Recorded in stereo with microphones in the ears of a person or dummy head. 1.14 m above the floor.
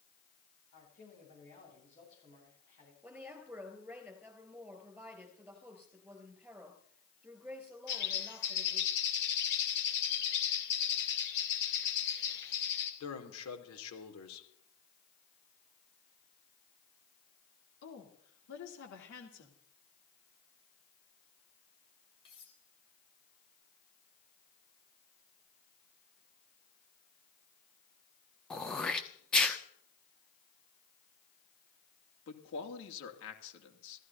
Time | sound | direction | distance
0.7 | a man speaking | 45° left (ahead or behind) | 9.5 m
3.0 | a woman speaking | 5° right (ahead or behind) | 4.5 m
7.9 | a bird | 65° left (ahead or behind) | 3 m
13.0 | a man speaking | 85° left | 3.5 m
17.8 | a woman speaking | 65° left (ahead or behind) | 2.5 m
22.2 | cutlery clinking | 30° left (ahead or behind) | 3 m
28.5 | throat clearing | 5° left (ahead or behind) | 1.2 m
32.3 | a man speaking | 65° left (ahead or behind) | 3 m